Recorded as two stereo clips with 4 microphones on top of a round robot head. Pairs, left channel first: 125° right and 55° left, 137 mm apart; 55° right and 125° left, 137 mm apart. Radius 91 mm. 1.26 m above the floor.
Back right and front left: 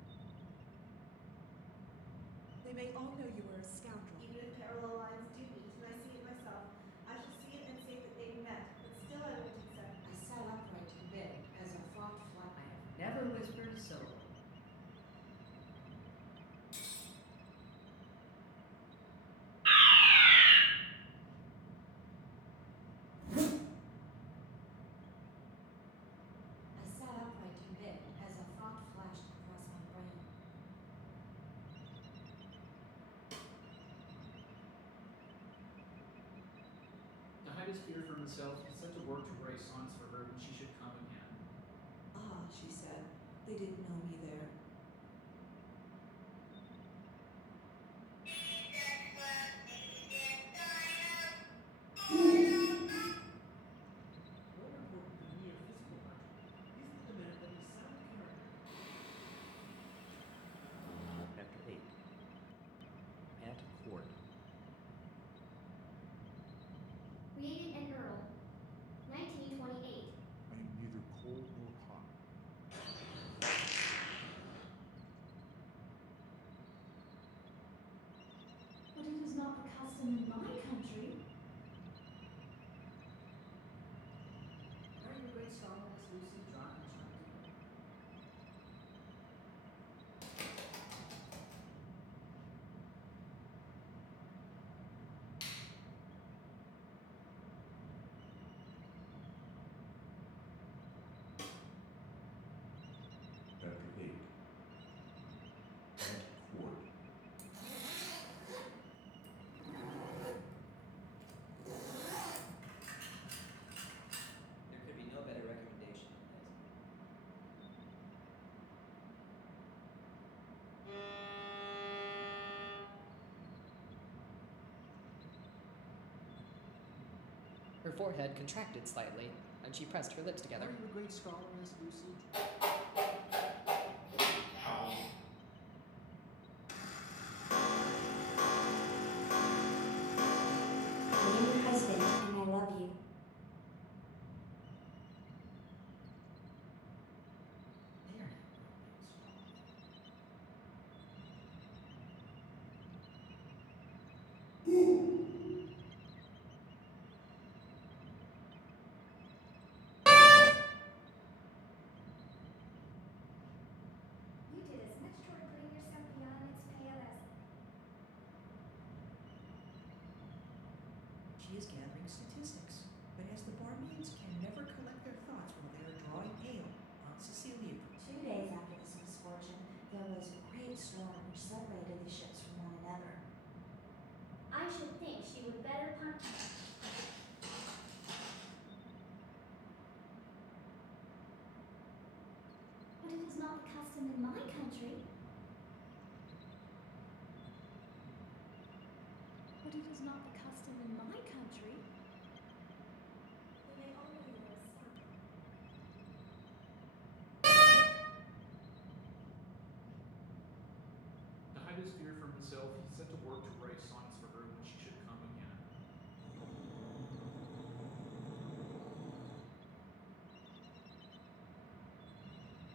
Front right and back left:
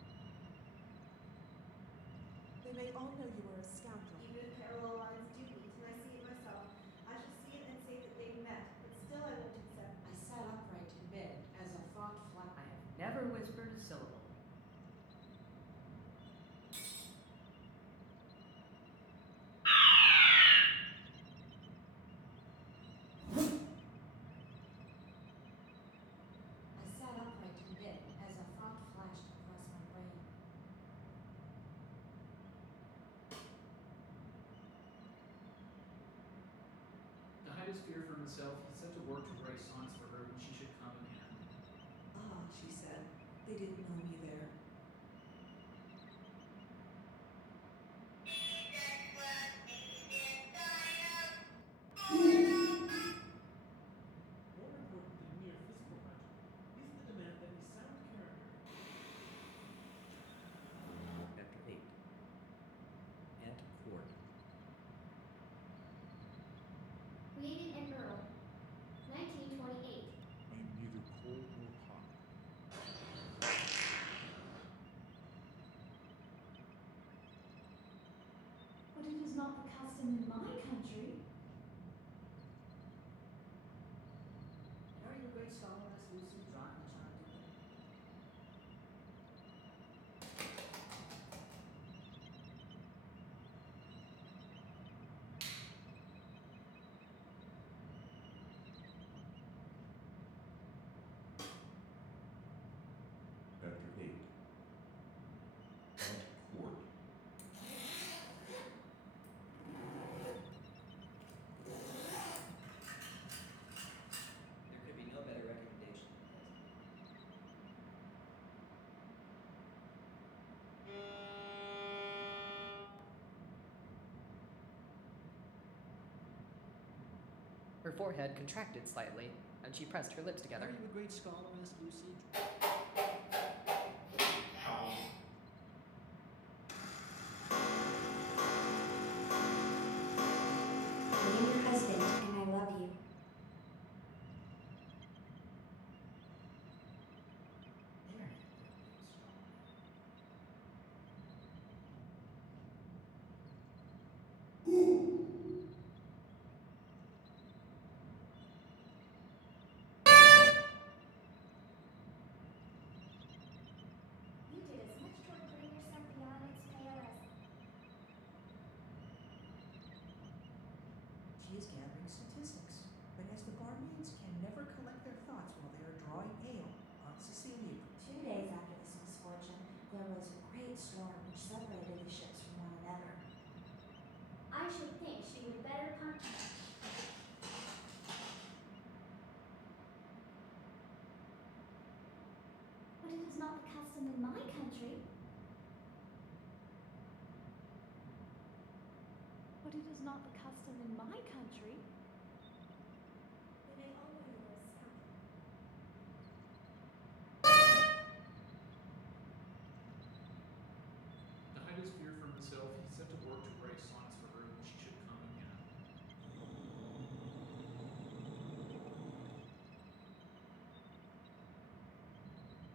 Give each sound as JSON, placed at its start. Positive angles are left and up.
{"t": 2.6, "sound": "a woman speaking", "azimuth_deg": 60, "distance_m": 0.7}
{"t": 4.2, "sound": "a woman speaking", "azimuth_deg": 10, "distance_m": 3.5}
{"t": 10.0, "sound": "a woman speaking", "azimuth_deg": 40, "distance_m": 3.0}
{"t": 12.6, "sound": "a man speaking", "azimuth_deg": -155, "distance_m": 1.1}
{"t": 16.7, "sound": "cutlery clinking", "azimuth_deg": -155, "distance_m": 0.9}
{"t": 19.6, "sound": "a fire alarm", "azimuth_deg": 5, "distance_m": 3.5}
{"t": 23.2, "sound": "a zipper", "azimuth_deg": 65, "distance_m": 1.1}
{"t": 26.8, "sound": "a woman speaking", "azimuth_deg": 5, "distance_m": 2.0}
{"t": 33.3, "sound": "a snare drum", "azimuth_deg": 20, "distance_m": 0.7}
{"t": 37.4, "sound": "a man speaking", "azimuth_deg": -70, "distance_m": 2.5}
{"t": 42.1, "sound": "a woman speaking", "azimuth_deg": -80, "distance_m": 1.2}
{"t": 48.2, "sound": "singing", "azimuth_deg": -155, "distance_m": 1.8}
{"t": 52.1, "sound": "a shout", "azimuth_deg": -10, "distance_m": 1.5}
{"t": 54.5, "sound": "a man speaking", "azimuth_deg": -115, "distance_m": 1.5}
{"t": 58.7, "sound": "singing", "azimuth_deg": -85, "distance_m": 0.8}
{"t": 61.4, "sound": "a man speaking", "azimuth_deg": -30, "distance_m": 0.6}
{"t": 67.3, "sound": "a woman speaking", "azimuth_deg": -110, "distance_m": 2.0}
{"t": 70.5, "sound": "a man speaking", "azimuth_deg": 105, "distance_m": 0.5}
{"t": 72.7, "sound": "a bird", "azimuth_deg": -170, "distance_m": 0.9}
{"t": 79.0, "sound": "a woman speaking", "azimuth_deg": -105, "distance_m": 1.6}
{"t": 85.0, "sound": "a man speaking", "azimuth_deg": 75, "distance_m": 0.9}
{"t": 90.2, "sound": "a bird", "azimuth_deg": -160, "distance_m": 1.5}
{"t": 95.4, "sound": "a finger snap", "azimuth_deg": 175, "distance_m": 0.5}
{"t": 101.4, "sound": "a snare drum", "azimuth_deg": -110, "distance_m": 0.7}
{"t": 103.6, "sound": "a man speaking", "azimuth_deg": -175, "distance_m": 1.4}
{"t": 106.0, "sound": "a gasp", "azimuth_deg": 110, "distance_m": 0.7}
{"t": 107.4, "sound": "a zipper", "azimuth_deg": -15, "distance_m": 0.8}
{"t": 112.6, "sound": "a dropped coin", "azimuth_deg": 60, "distance_m": 1.4}
{"t": 114.7, "sound": "a man speaking", "azimuth_deg": -90, "distance_m": 1.2}
{"t": 120.8, "sound": "a violin", "azimuth_deg": -65, "distance_m": 2.0}
{"t": 127.8, "sound": "a man speaking", "azimuth_deg": 50, "distance_m": 0.6}
{"t": 130.5, "sound": "a man speaking", "azimuth_deg": 170, "distance_m": 0.5}
{"t": 132.3, "sound": "a whoosh", "azimuth_deg": -75, "distance_m": 1.6}
{"t": 136.7, "sound": "a chime", "azimuth_deg": -95, "distance_m": 0.5}
{"t": 141.2, "sound": "a woman speaking", "azimuth_deg": -80, "distance_m": 1.2}
{"t": 148.1, "sound": "a man speaking", "azimuth_deg": 80, "distance_m": 3.0}
{"t": 154.7, "sound": "a shout", "azimuth_deg": -115, "distance_m": 1.6}
{"t": 160.1, "sound": "a door slam", "azimuth_deg": 140, "distance_m": 0.5}
{"t": 164.5, "sound": "a woman speaking", "azimuth_deg": -155, "distance_m": 1.4}
{"t": 171.4, "sound": "a man speaking", "azimuth_deg": 20, "distance_m": 0.8}
{"t": 178.0, "sound": "a woman speaking", "azimuth_deg": 55, "distance_m": 1.7}
{"t": 184.5, "sound": "a woman speaking", "azimuth_deg": 15, "distance_m": 3.5}
{"t": 186.2, "sound": "footsteps", "azimuth_deg": 80, "distance_m": 1.9}
{"t": 193.0, "sound": "a woman speaking", "azimuth_deg": 25, "distance_m": 1.6}
{"t": 199.6, "sound": "a woman speaking", "azimuth_deg": -135, "distance_m": 0.6}
{"t": 203.7, "sound": "a woman speaking", "azimuth_deg": 0, "distance_m": 3.0}
{"t": 207.4, "sound": "a door slam", "azimuth_deg": 15, "distance_m": 0.7}
{"t": 211.5, "sound": "a man speaking", "azimuth_deg": 130, "distance_m": 1.0}
{"t": 216.2, "sound": "breathing", "azimuth_deg": 165, "distance_m": 0.8}